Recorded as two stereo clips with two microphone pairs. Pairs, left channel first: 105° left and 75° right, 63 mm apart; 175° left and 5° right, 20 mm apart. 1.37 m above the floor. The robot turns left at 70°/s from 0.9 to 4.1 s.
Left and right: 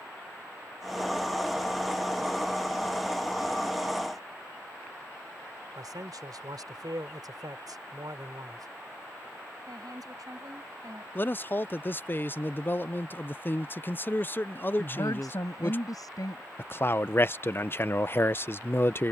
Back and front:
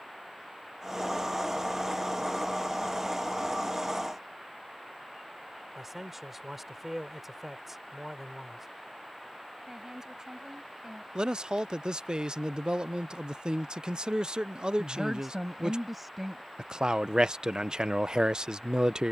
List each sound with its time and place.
5.8 s a man speaking: 75° right
9.7 s a woman speaking: 55° right
11.2 s a man speaking: 45° left
14.8 s a woman speaking: 85° left
16.6 s a man speaking: 50° left